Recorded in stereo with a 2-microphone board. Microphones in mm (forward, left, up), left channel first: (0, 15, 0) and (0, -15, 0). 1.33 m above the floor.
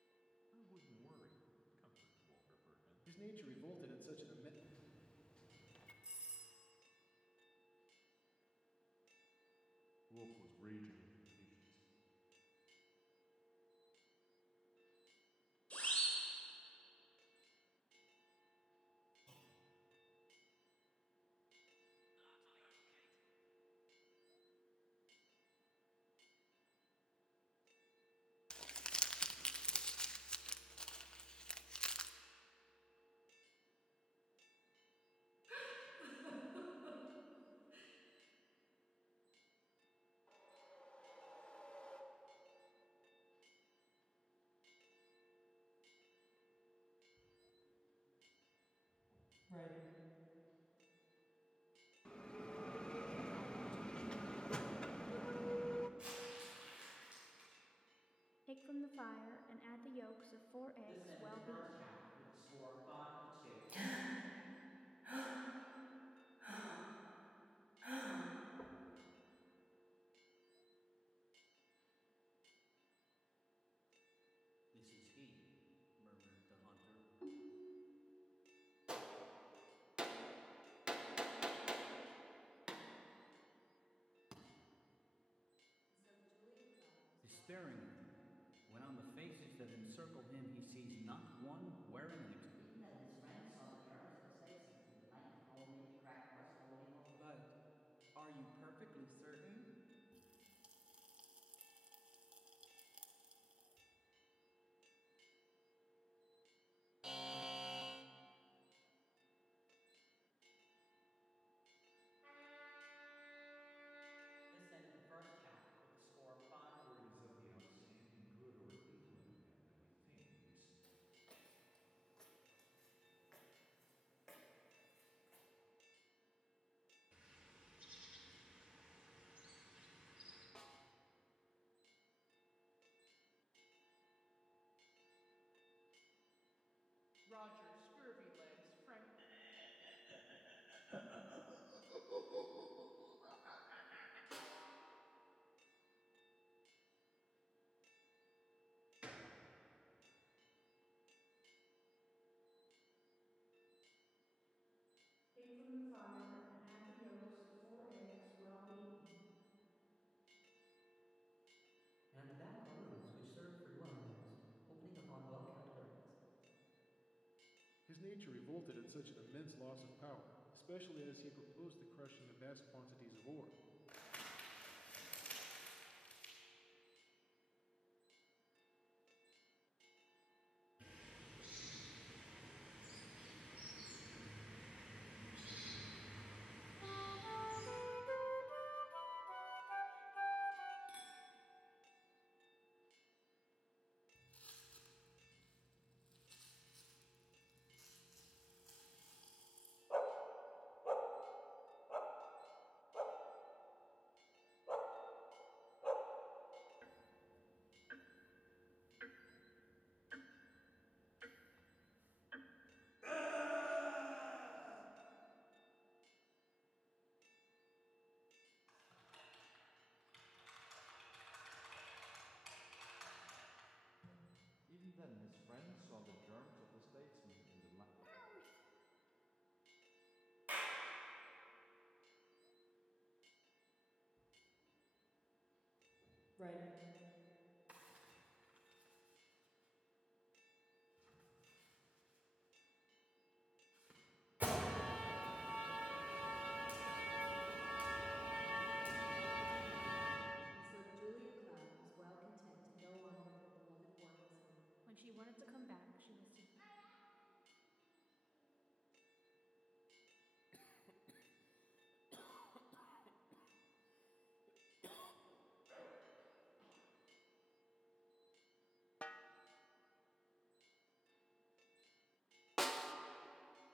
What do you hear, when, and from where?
0.5 s a man speaking: 25° right (ahead or behind), 1.4 m
3.1 s a man speaking: 70° left (ahead or behind), 1.4 m
4.6 s a microwave: 35° left (ahead or behind), 0.9 m
6.0 s a doorbell: 40° right (ahead or behind), 3 m
10.1 s a man speaking: 35° left (ahead or behind), 0.9 m
15.7 s a siren: 45° left (ahead or behind), 4 m
19.3 s a clunk: 20° left (ahead or behind), 1.1 m
22.2 s whispering: 25° right (ahead or behind), 0.9 m
28.5 s crumpling: 30° left (ahead or behind), 0.5 m
35.5 s a giggle: 80° right, 5 m
40.3 s a whoosh: 40° left (ahead or behind), 1.0 m
47.2 s writing: 55° left (ahead or behind), 2.5 m
52.0 s a bell: 35° left (ahead or behind), 0.7 m
56.0 s crumpling: 30° right (ahead or behind), 6 m
58.5 s a woman speaking: 45° left (ahead or behind), 0.9 m
60.9 s a woman speaking: 20° right (ahead or behind), 3 m
63.7 s a gasp: 55° right (ahead or behind), 3.5 m
68.6 s knocking: 80° left, 1.4 m
74.7 s a man speaking: 5° right (ahead or behind), 2 m
77.2 s a ringtone: 55° left (ahead or behind), 1.5 m
78.9 s a gunshot: 30° right (ahead or behind), 1.2 m
84.3 s a thud: 25° right (ahead or behind), 1.5 m
85.9 s a woman speaking: centre (ahead or behind), 4.5 m
87.2 s a man speaking: 75° right (ahead or behind), 1.4 m
92.6 s a man speaking: 65° right (ahead or behind), 3.5 m
97.1 s a woman speaking: 70° right (ahead or behind), 1.7 m
100.1 s a pop: 40° right (ahead or behind), 1.0 m
107.0 s a buzzer: 25° right (ahead or behind), 0.5 m
112.2 s a trumpet: 60° right (ahead or behind), 5.5 m
114.5 s a woman speaking: 85° right, 4.5 m
116.8 s a man speaking: 65° right (ahead or behind), 3.5 m
120.8 s footsteps: 35° left (ahead or behind), 2 m; by 125.5 s 10° left (ahead or behind), 4.5 m
127.1 s a bird: 50° right (ahead or behind), 2.5 m
130.6 s a snare drum: 20° left (ahead or behind), 0.8 m
137.3 s a woman speaking: 30° right (ahead or behind), 2 m
139.2 s laughter: 55° right (ahead or behind), 1.0 m
144.3 s a snare drum: 5° right (ahead or behind), 2.5 m
149.0 s a gunshot: 55° right (ahead or behind), 1.5 m
155.3 s a woman speaking: centre (ahead or behind), 4.5 m
162.1 s a man speaking: 5° left (ahead or behind), 5 m
167.9 s a man speaking: 70° left (ahead or behind), 1.0 m
173.9 s crumpling: 45° left (ahead or behind), 3.5 m
180.8 s a bird: 50° right (ahead or behind), 6 m
186.8 s a flute: 60° left (ahead or behind), 1.1 m
190.9 s a clink: 50° right (ahead or behind), 2.5 m
194.2 s footsteps: 50° left (ahead or behind), 2 m; by 199.2 s 10° right (ahead or behind), 4 m
198.2 s a pop: 35° left (ahead or behind), 4 m
199.9 s a dog barking: 30° left (ahead or behind), 1.5 m
206.8 s ticking: 85° right, 0.6 m
213.0 s a shout: 25° left (ahead or behind), 3 m
218.7 s typing on a keyboard: centre (ahead or behind), 3.5 m
224.7 s a man speaking: 75° right (ahead or behind), 1.0 m
227.9 s a child speaking: 55° left (ahead or behind), 2.0 m
230.5 s a clap: 75° right (ahead or behind), 2.5 m
234.2 s writing: 20° left (ahead or behind), 2.5 m
237.7 s a drawer: 60° right (ahead or behind), 2 m
244.4 s an alarm: 70° right (ahead or behind), 4 m
250.6 s a woman speaking: 40° right (ahead or behind), 3 m
254.9 s a woman speaking: 60° right (ahead or behind), 1.1 m
256.6 s a child speaking: centre (ahead or behind), 2.5 m
260.5 s a cough: 55° left (ahead or behind), 0.8 m
265.2 s a zipper: 20° right (ahead or behind), 6.5 m
269.0 s a snare drum: 45° left (ahead or behind), 0.5 m
272.6 s a snare drum: 5° left (ahead or behind), 0.8 m